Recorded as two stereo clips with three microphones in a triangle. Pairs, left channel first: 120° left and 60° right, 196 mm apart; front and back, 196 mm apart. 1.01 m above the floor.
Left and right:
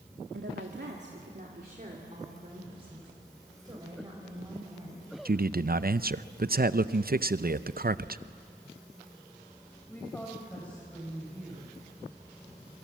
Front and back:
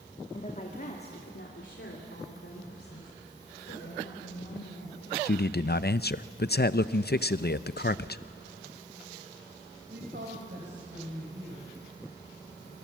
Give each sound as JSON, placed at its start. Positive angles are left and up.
{"t": 0.3, "sound": "a woman speaking", "azimuth_deg": -55, "distance_m": 2.5}
{"t": 5.2, "sound": "a man speaking", "azimuth_deg": -25, "distance_m": 0.6}
{"t": 9.9, "sound": "a woman speaking", "azimuth_deg": -160, "distance_m": 4.0}